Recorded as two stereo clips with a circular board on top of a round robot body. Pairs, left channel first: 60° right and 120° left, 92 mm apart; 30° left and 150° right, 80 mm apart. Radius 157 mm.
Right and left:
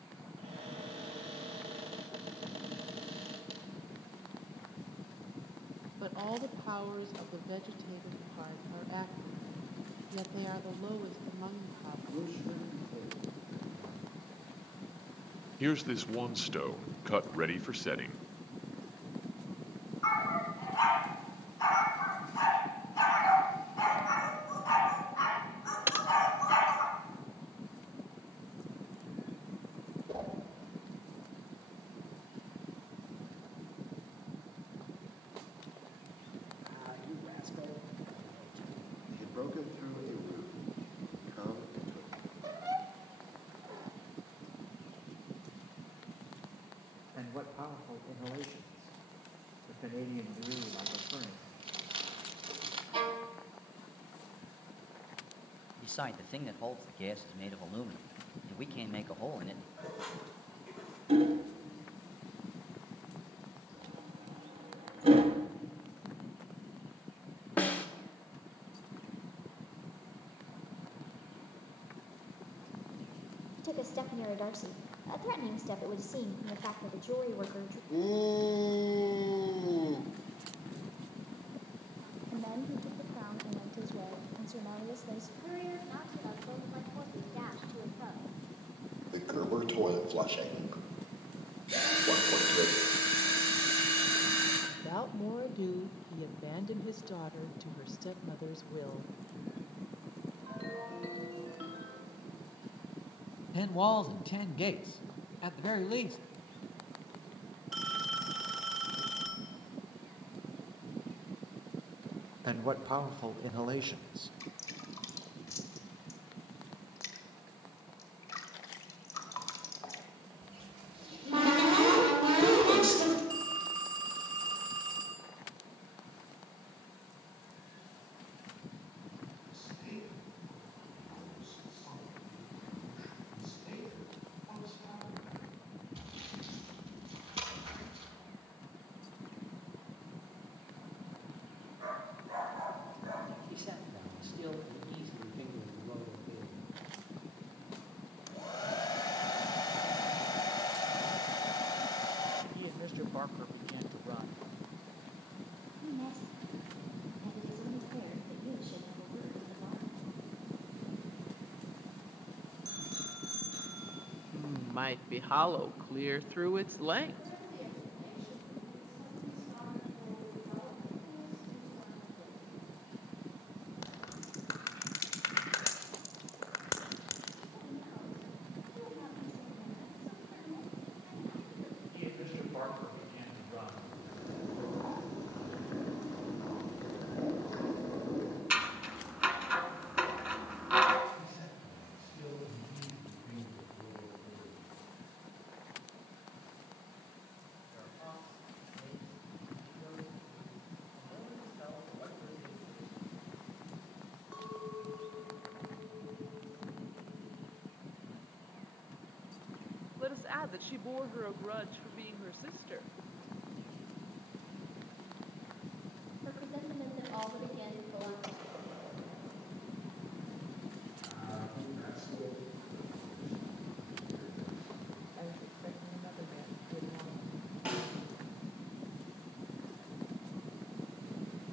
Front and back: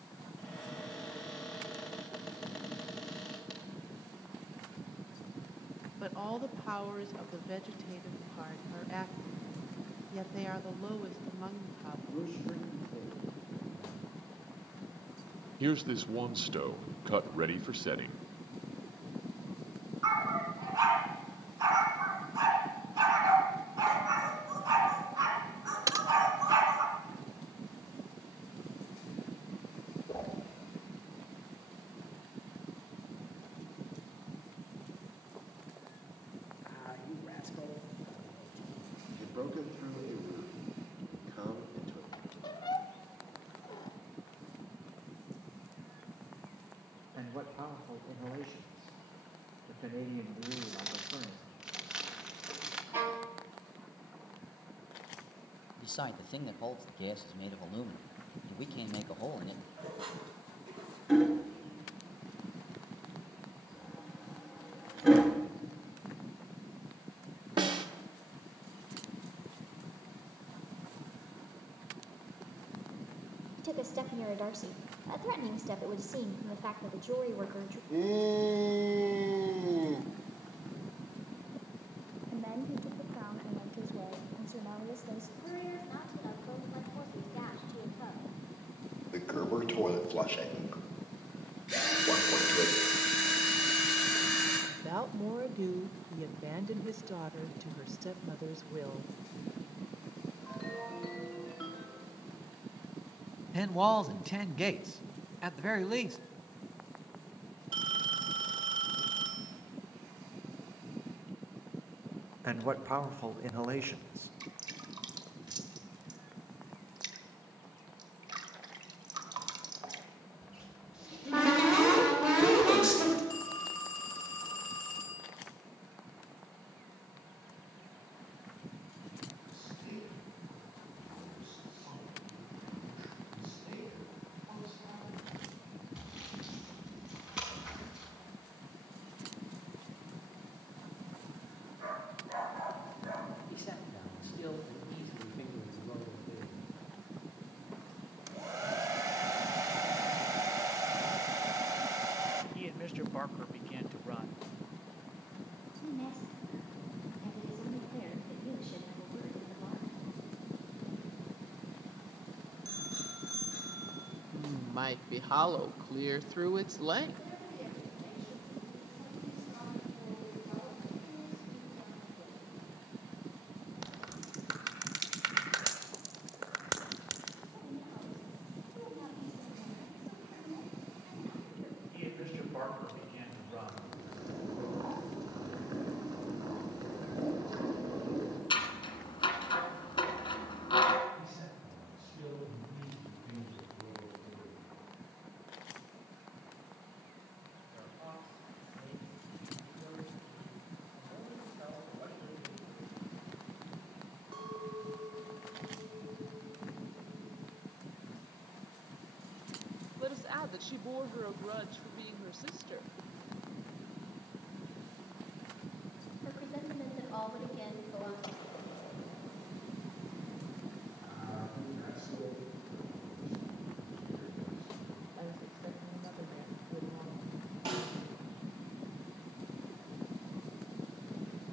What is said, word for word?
But all the powers of the vegetative part are active, yet they are the lowest among the powers. Here's this one stone, cut ready for setting. Broken through a roof, come and took it. And what powerful inhalations. The Canadian grew like a furnace. Besides, the thing that holds the gas is made of aluminum. If we can't make a hole in it, took a step nearer Darcy, a threatening step it would seem from the fact that the jewelry worker drew. Mm. And then he took the crown and went his way, and Sir Malleus lay superior, mounted up both like horses dashed to a tub. The Gerber toilet flushing. one point three. Without more ado, he abandoned his daughter to her stepmother's will. Ten walls and ten gates, at the very least. And what powerful inhalations. He sat down, still and easily fingering the roll of bill. He and Mister Barker began to run. You nasty critter, and it is only fair that you should have a word in the bargain. Might be hollow clear through its length. He and Mister Barker began to run. He sat down, still and easily fingering the roll of bill. There are clocks, slates, windows, doors, and no one can tell what good they do. Let us add that she bore her a grudge for being her sister. Her presentiment that all would again go on. Ah, you rascal, growled Steve, whose beard waxed purple. I was expecting another man who did wrong.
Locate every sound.
0.4 s a cupboard door: 115° left, 2 m
6.0 s a woman speaking: 130° left, 1.1 m
12.1 s a man speaking: 110° left, 1.6 m
15.6 s a man speaking: 150° right, 0.5 m
20.0 s a dog barking: 115° right, 3 m
25.9 s typing on a keyboard: straight behind, 0.8 m
30.1 s a whoosh: 85° left, 2.5 m
36.6 s a man speaking: 90° left, 2.0 m
39.1 s a man speaking: straight behind, 2.5 m
42.1 s a squeak: 65° left, 0.6 m
47.1 s a man speaking: 175° left, 1.5 m
50.4 s crumpling: 130° left, 1.5 m
52.9 s a violin: 145° left, 1.2 m
55.8 s a man speaking: 15° left, 0.7 m
59.8 s dishes clattering: 155° right, 2.5 m
61.1 s hammering: 125° left, 0.5 m
67.6 s a snare drum: 135° right, 1.3 m
73.6 s a woman speaking: 110° right, 1.1 m
77.9 s a shout: 95° right, 0.8 m
82.3 s a woman speaking: 160° left, 1.2 m
85.4 s a woman speaking: 85° left, 4 m
89.1 s a toilet flushing: 100° left, 1.5 m
91.7 s a drill: 125° left, 8.5 m
94.7 s a woman speaking: 100° right, 0.8 m
100.5 s a ringtone: 115° left, 8 m
103.5 s a man speaking: 65° right, 0.7 m
107.7 s a phone ringing: 150° right, 0.8 m
112.4 s a man speaking: 150° left, 0.8 m
114.4 s dripping: 120° right, 1.5 m
120.4 s a cupboard door: 130° left, 4 m
123.3 s a phone ringing: 80° left, 2.5 m
129.5 s a man speaking: 145° right, 9.5 m
135.9 s sawing: 130° left, 5.5 m
141.8 s a dog barking: 170° left, 5.5 m
143.5 s a man speaking: 95° left, 3.5 m
148.3 s a hair dryer: 105° right, 1.3 m
152.5 s a man speaking: 110° left, 0.7 m
155.8 s a woman speaking: 110° left, 2.5 m
162.7 s a bicycle bell: 170° left, 10 m
164.3 s a woman speaking: 175° right, 0.6 m
167.1 s a woman speaking: straight behind, 10 m
173.8 s a crack: 115° right, 1.1 m
177.5 s a woman speaking: 175° right, 6.5 m
181.9 s a man speaking: 170° left, 7.5 m
183.7 s boiling: 120° right, 4.5 m
188.5 s scissors: 45° left, 1.6 m
191.2 s a man speaking: 130° right, 9 m
197.7 s a man speaking: 135° right, 8.5 m
204.3 s a clink: 165° right, 1.8 m
210.0 s a woman speaking: 170° right, 0.6 m
216.2 s a woman speaking: 110° left, 5 m
218.2 s a gunshot: 70° left, 4 m
221.0 s a man speaking: 150° right, 9 m
225.1 s a woman speaking: straight behind, 1.6 m
227.7 s a snare drum: 165° right, 3.5 m